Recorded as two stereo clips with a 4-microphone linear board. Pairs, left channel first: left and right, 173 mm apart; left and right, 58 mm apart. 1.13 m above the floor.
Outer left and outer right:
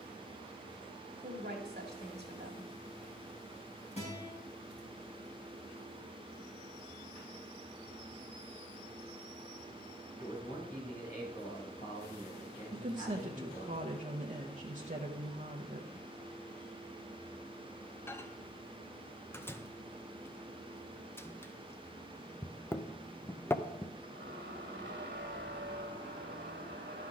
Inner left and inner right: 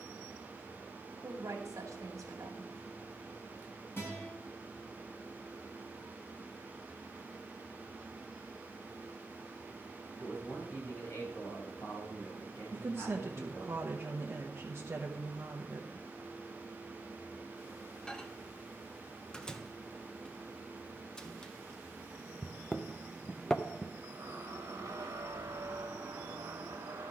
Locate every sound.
1.2 s a woman speaking: 60° right (ahead or behind), 2 m
4.0 s a guitar: 40° left (ahead or behind), 6 m
10.2 s a man speaking: 45° left (ahead or behind), 5.5 m
12.7 s a woman speaking: 45° right (ahead or behind), 1.0 m
18.1 s a microwave: 15° left (ahead or behind), 0.6 m
24.0 s a squeak: 85° right, 1.9 m